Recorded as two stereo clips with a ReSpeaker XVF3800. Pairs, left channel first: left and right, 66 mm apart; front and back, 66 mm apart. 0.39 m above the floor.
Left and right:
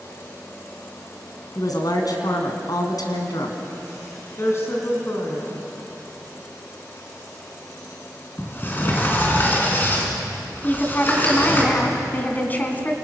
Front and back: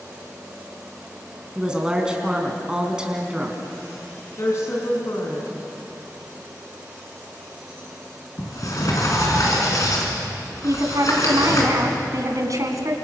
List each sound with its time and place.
1.6 s a woman speaking: 105° left, 3.5 m
4.4 s a woman speaking: 40° left, 4 m
8.4 s a sliding door: 30° left, 4.5 m
10.6 s a woman speaking: 155° left, 3 m